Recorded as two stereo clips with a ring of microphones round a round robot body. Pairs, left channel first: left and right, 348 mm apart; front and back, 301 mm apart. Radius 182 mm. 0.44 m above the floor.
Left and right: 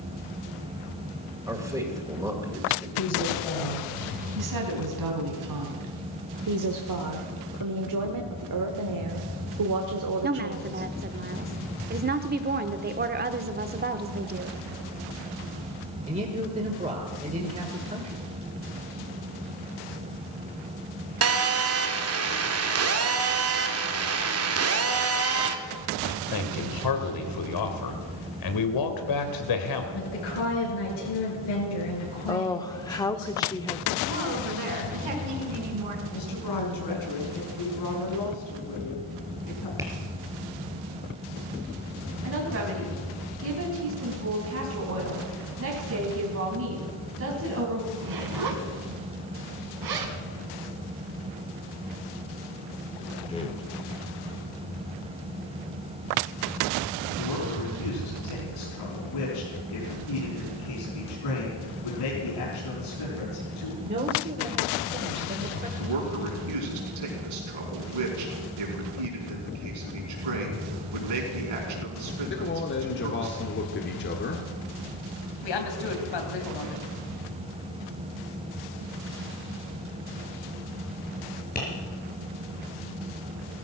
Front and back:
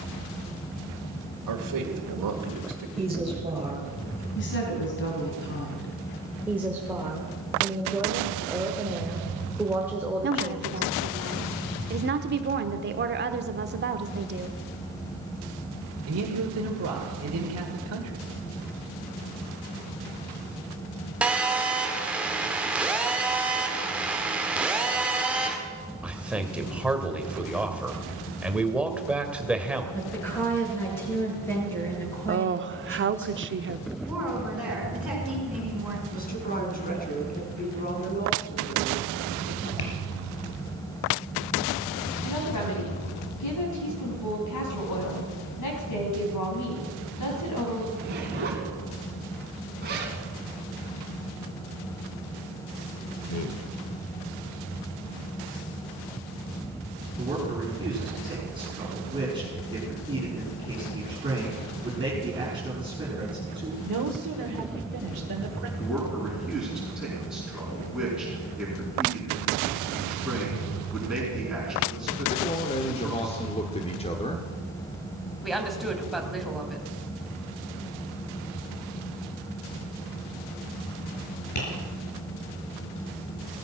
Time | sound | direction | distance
1.5 | a man speaking | 170° right | 1.9 m
3.0 | a woman speaking | 110° left | 7 m
4.3 | a woman speaking | 60° right | 3.5 m
6.5 | a woman speaking | 95° right | 1.3 m
10.2 | a woman speaking | 140° right | 1.1 m
16.1 | a man speaking | 155° right | 1.9 m
21.2 | a phone buzzing | 95° right | 1.5 m
26.0 | a man speaking | 95° left | 2.5 m
29.9 | a woman speaking | 80° left | 9 m
32.3 | a woman speaking | 165° left | 0.9 m
34.0 | a woman speaking | 95° right | 5 m
36.1 | a woman speaking | 60° left | 5.5 m
39.8 | tapping | 10° right | 3 m
42.2 | a woman speaking | 35° right | 3 m
48.0 | a zipper | 115° right | 2.5 m
53.3 | a man speaking | 20° left | 1.5 m
57.2 | a man speaking | 105° left | 5.5 m
63.9 | a woman speaking | 145° right | 1.8 m
65.8 | a man speaking | 90° right | 5 m
72.3 | a man speaking | 55° left | 1.6 m
75.4 | a woman speaking | 90° left | 3 m
81.5 | tapping | 25° left | 6 m